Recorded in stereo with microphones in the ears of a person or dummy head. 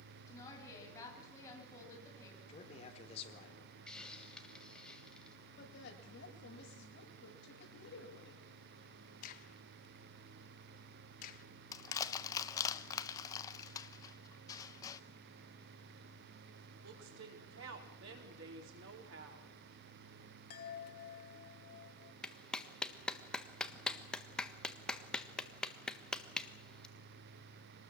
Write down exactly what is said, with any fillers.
Thénardier rapidly unfolded the paper. Shortly after this arrival. But that dreadful Missus Wentworth took it literally. Books didn't count them days, no-how.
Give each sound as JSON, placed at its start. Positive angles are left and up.
{"t": 0.3, "sound": "a woman speaking", "side_deg": 15, "distance_m": 9.5}
{"t": 2.5, "sound": "a man speaking", "side_deg": 30, "distance_m": 3.5}
{"t": 3.9, "sound": "a hiss", "side_deg": 0, "distance_m": 2.5}
{"t": 5.6, "sound": "a woman speaking", "side_deg": 65, "distance_m": 8.5}
{"t": 9.2, "sound": "a crack", "side_deg": 45, "distance_m": 1.5}
{"t": 11.7, "sound": "crushing", "side_deg": 15, "distance_m": 1.0}
{"t": 16.8, "sound": "a woman speaking", "side_deg": -75, "distance_m": 4.0}
{"t": 20.5, "sound": "a chime", "side_deg": 60, "distance_m": 0.9}
{"t": 22.2, "sound": "a clap", "side_deg": 0, "distance_m": 1.5}